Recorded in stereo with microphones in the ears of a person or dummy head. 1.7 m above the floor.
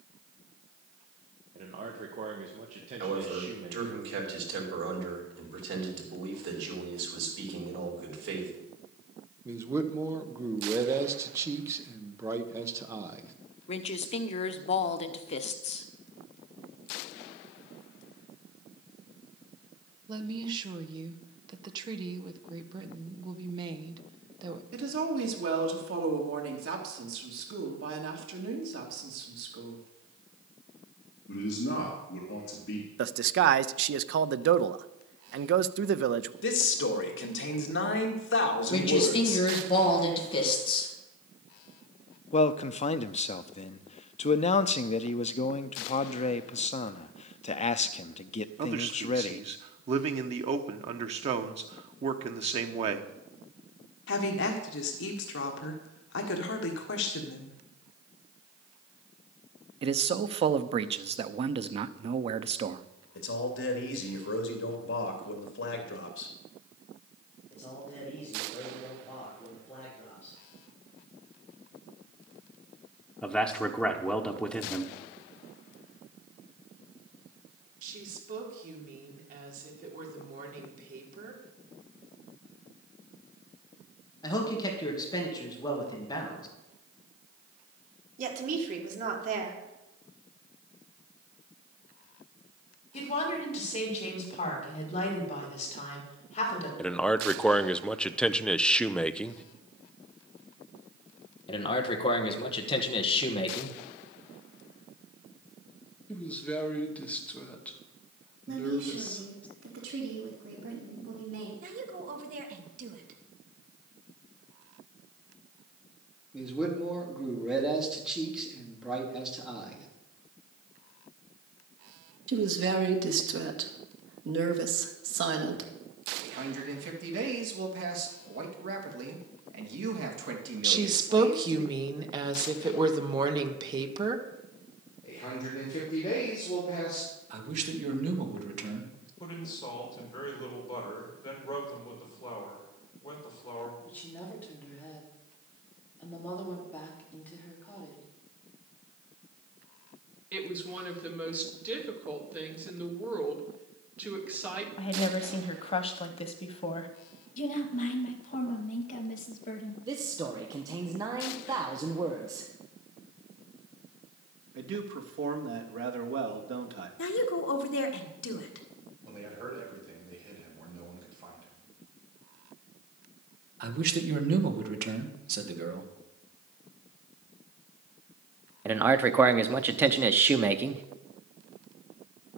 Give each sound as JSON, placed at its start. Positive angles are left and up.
{"t": 1.6, "sound": "a man speaking", "side_deg": -45, "distance_m": 1.8}
{"t": 3.0, "sound": "a man speaking", "side_deg": -70, "distance_m": 5.0}
{"t": 9.4, "sound": "a man speaking", "side_deg": -15, "distance_m": 1.3}
{"t": 13.7, "sound": "a woman speaking", "side_deg": 45, "distance_m": 0.9}
{"t": 20.1, "sound": "a woman speaking", "side_deg": -30, "distance_m": 1.3}
{"t": 24.7, "sound": "a woman speaking", "side_deg": -85, "distance_m": 3.0}
{"t": 31.3, "sound": "a man speaking", "side_deg": 65, "distance_m": 3.5}
{"t": 33.0, "sound": "a man speaking", "side_deg": -70, "distance_m": 0.5}
{"t": 36.4, "sound": "a man speaking", "side_deg": 75, "distance_m": 2.0}
{"t": 38.7, "sound": "a woman speaking", "side_deg": 30, "distance_m": 2.5}
{"t": 42.3, "sound": "a man speaking", "side_deg": 40, "distance_m": 0.5}
{"t": 48.6, "sound": "a man speaking", "side_deg": -40, "distance_m": 0.9}
{"t": 54.1, "sound": "a woman speaking", "side_deg": 80, "distance_m": 1.4}
{"t": 59.8, "sound": "a man speaking", "side_deg": -35, "distance_m": 0.7}
{"t": 63.1, "sound": "a man speaking", "side_deg": 80, "distance_m": 3.0}
{"t": 67.5, "sound": "a man speaking", "side_deg": 15, "distance_m": 5.5}
{"t": 73.2, "sound": "a man speaking", "side_deg": 5, "distance_m": 0.7}
{"t": 77.8, "sound": "a woman speaking", "side_deg": -55, "distance_m": 4.0}
{"t": 84.2, "sound": "a man speaking", "side_deg": 25, "distance_m": 2.5}
{"t": 88.2, "sound": "a woman speaking", "side_deg": -50, "distance_m": 3.5}
{"t": 92.9, "sound": "a woman speaking", "side_deg": 40, "distance_m": 5.0}
{"t": 96.8, "sound": "a man speaking", "side_deg": 5, "distance_m": 0.6}
{"t": 101.5, "sound": "a man speaking", "side_deg": 35, "distance_m": 1.4}
{"t": 106.1, "sound": "a woman speaking", "side_deg": 10, "distance_m": 2.5}
{"t": 108.5, "sound": "a woman speaking", "side_deg": -80, "distance_m": 4.0}
{"t": 111.6, "sound": "a woman speaking", "side_deg": -50, "distance_m": 2.5}
{"t": 116.3, "sound": "a man speaking", "side_deg": -5, "distance_m": 3.5}
{"t": 122.3, "sound": "a woman speaking", "side_deg": -75, "distance_m": 2.0}
{"t": 126.2, "sound": "a man speaking", "side_deg": -70, "distance_m": 3.0}
{"t": 130.6, "sound": "a woman speaking", "side_deg": -25, "distance_m": 1.5}
{"t": 135.0, "sound": "a man speaking", "side_deg": 30, "distance_m": 4.5}
{"t": 137.3, "sound": "a man speaking", "side_deg": -50, "distance_m": 3.0}
{"t": 139.2, "sound": "a man speaking", "side_deg": 25, "distance_m": 5.5}
{"t": 143.9, "sound": "a woman speaking", "side_deg": 10, "distance_m": 4.5}
{"t": 150.3, "sound": "a woman speaking", "side_deg": -10, "distance_m": 3.0}
{"t": 154.8, "sound": "a woman speaking", "side_deg": 35, "distance_m": 1.1}
{"t": 157.4, "sound": "a woman speaking", "side_deg": 50, "distance_m": 2.0}
{"t": 159.9, "sound": "a man speaking", "side_deg": -20, "distance_m": 1.3}
{"t": 164.6, "sound": "a man speaking", "side_deg": -75, "distance_m": 2.5}
{"t": 167.0, "sound": "a woman speaking", "side_deg": 80, "distance_m": 1.6}
{"t": 169.0, "sound": "a man speaking", "side_deg": -30, "distance_m": 7.0}
{"t": 173.6, "sound": "a man speaking", "side_deg": -60, "distance_m": 1.9}
{"t": 178.7, "sound": "a man speaking", "side_deg": -10, "distance_m": 0.6}